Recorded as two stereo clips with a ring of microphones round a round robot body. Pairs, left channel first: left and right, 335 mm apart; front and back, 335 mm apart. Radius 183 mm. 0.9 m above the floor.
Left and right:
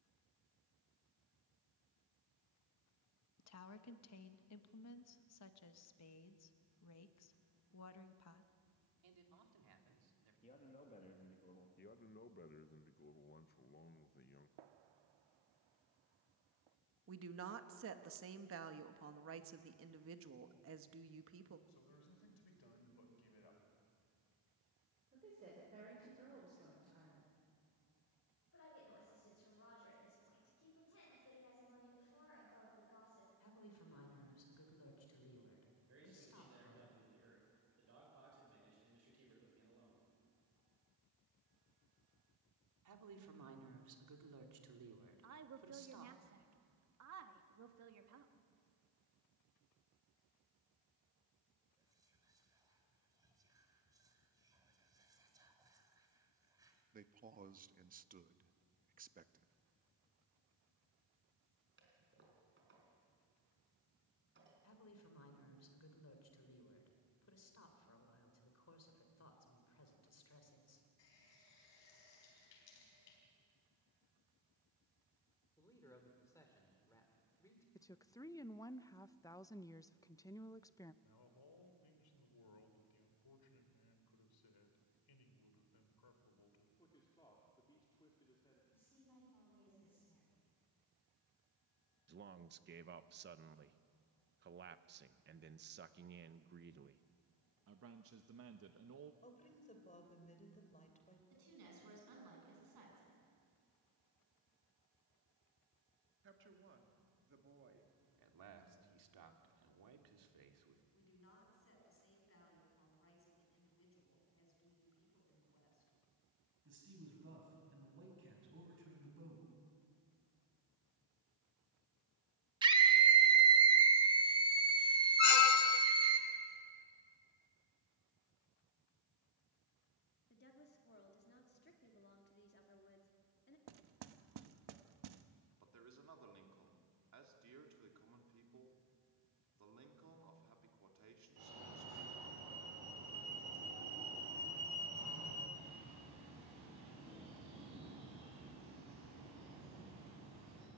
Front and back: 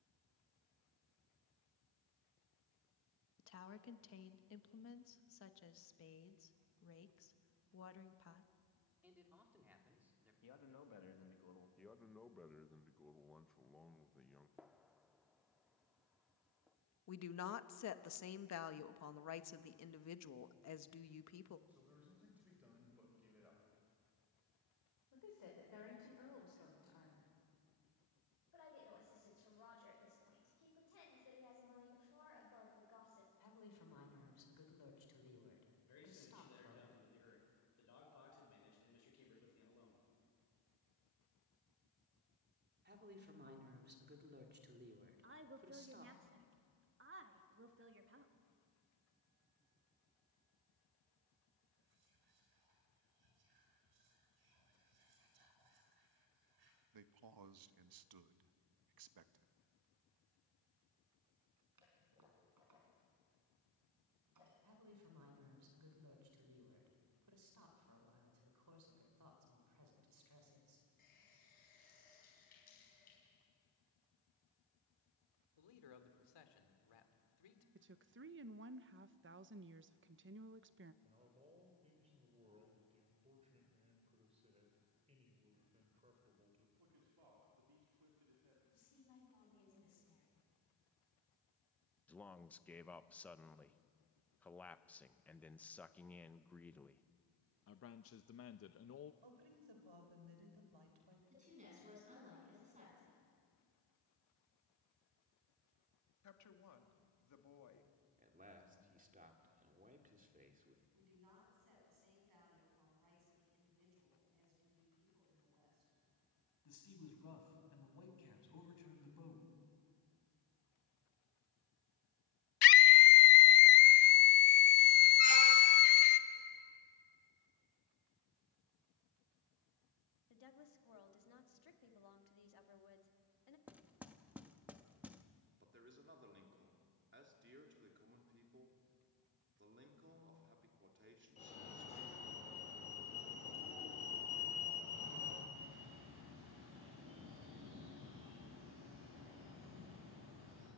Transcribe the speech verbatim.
The tower contained implements such as spades, rakes, watering pot. And it often happens that You ought to know better than to go. You ought to know better than to go to lunch alone with a young. We do not set the same value upon the rights of the individual as do you people. So there is nothing to be done but give it up. But they said that Barrington Earl was still in retirement. But I get no assistance from Roger at this point. He pretends that he has the money to far above the gossip. Happily for miners, good lurch to leeward. Very soon a keen letter about the alert. The dog barks advantage, and Mister Tabor took me alone. Happily for my nerves, a good lurch to leeward. I will Put fill your knapsack. I will fill your pouch. They paused and stood, expectant. Happily for my nerves, a good lurch to leeward. Put a stop for a while to the course of your thoughts on present distresses. The leader of the procession rapped three times. It took three and one half thousand years of continual experience. Now, of all things in the world that the unfortunate man could have said, any would have been preferable to. Would be soft, but each twisted his head. You see, my point is this here. His lungs gave up suddenly, collapsing and then sucking in greedily. Our branch has demanded an all. Openings above emitted the light by. The two nests were as unlike as a society. Chapter one. The boy. At last he stopped and wiped his face with. We do not set the same value upon the rights of the individual as do you people in the West. The sea was rough, and the whitecaps overturned the boat. The Douglas squirrel does not strictly belong to these upper woods, and but there is another Lincoln, as dear to the common people, the Lincoln of happy quotations.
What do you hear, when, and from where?
3.4 s a woman speaking: 50° left, 1.0 m
9.0 s a man speaking: 95° right, 3 m
10.4 s a man speaking: 20° left, 1.8 m
11.8 s a man speaking: 85° left, 0.8 m
14.6 s a gunshot: 90° right, 0.8 m
17.1 s a woman speaking: 40° right, 1.1 m
21.7 s a man speaking: 95° left, 4.5 m
25.1 s a woman speaking: 20° right, 4 m
28.5 s a woman speaking: 35° left, 3.5 m
33.4 s a woman speaking: 40° left, 4 m
35.9 s a man speaking: 35° right, 4 m
42.9 s a woman speaking: 120° right, 3 m
45.2 s a woman speaking: 130° right, 1.8 m
51.8 s whispering: 170° right, 4 m
56.9 s a man speaking: 155° right, 0.8 m
61.8 s a toilet flushing: 145° right, 5 m
64.6 s a woman speaking: 135° left, 3.5 m
71.0 s a running tap: 70° left, 4 m
75.6 s a man speaking: 10° left, 2.5 m
77.8 s a woman speaking: 165° left, 0.5 m
81.0 s a man speaking: 105° left, 3 m
86.8 s a man speaking: 165° left, 3 m
88.7 s a woman speaking: 5° left, 7.5 m
92.1 s a man speaking: 80° right, 0.7 m
97.7 s a man speaking: 45° right, 0.7 m
99.2 s a woman speaking: 160° left, 3 m
101.3 s a woman speaking: 110° right, 8.5 m
106.2 s a woman speaking: 35° right, 2.0 m
108.2 s a man speaking: 115° right, 2.5 m
110.9 s a woman speaking: 140° left, 6.5 m
116.7 s a man speaking: 30° right, 5.5 m
122.6 s a scream: 15° right, 1.1 m
125.2 s a squeak: 115° left, 1.0 m
130.3 s a woman speaking: 30° left, 1.9 m
133.7 s knocking: 95° right, 1.0 m
135.6 s a man speaking: 125° right, 3 m
141.4 s a fire alarm: 70° right, 5.5 m
145.5 s a bird: 125° right, 8 m